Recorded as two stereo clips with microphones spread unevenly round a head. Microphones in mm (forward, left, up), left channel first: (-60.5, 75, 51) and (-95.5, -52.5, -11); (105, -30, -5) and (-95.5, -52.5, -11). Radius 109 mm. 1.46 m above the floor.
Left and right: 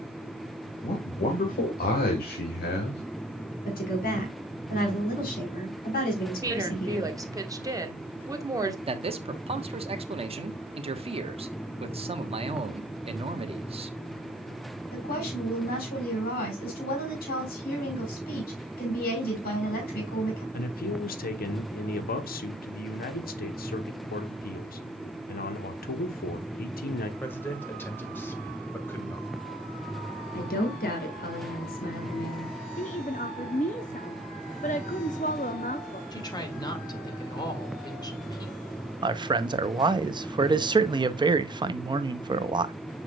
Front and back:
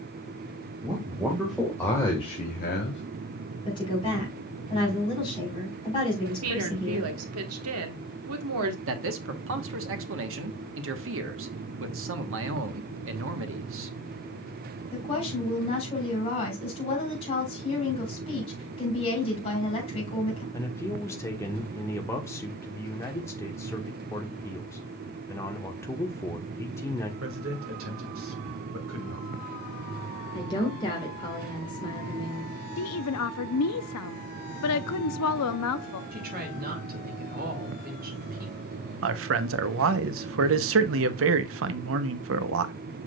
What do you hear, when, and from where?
0.8 s a man speaking: 115° left, 2 m; by 3.0 s 50° left, 1.7 m
3.6 s a woman speaking: 75° left, 5 m
6.4 s a woman speaking: 170° right, 1.6 m
8.9 s a man speaking: 155° right, 1.4 m
14.9 s a woman speaking: 75° left, 5 m
20.5 s a man speaking: 85° left, 1.2 m
27.2 s a man speaking: 150° left, 2 m
30.3 s a woman speaking: 80° left, 1.7 m
32.8 s a woman speaking: 15° left, 0.7 m
36.1 s a woman speaking: 135° left, 2.5 m
39.0 s a man speaking: 175° right, 0.9 m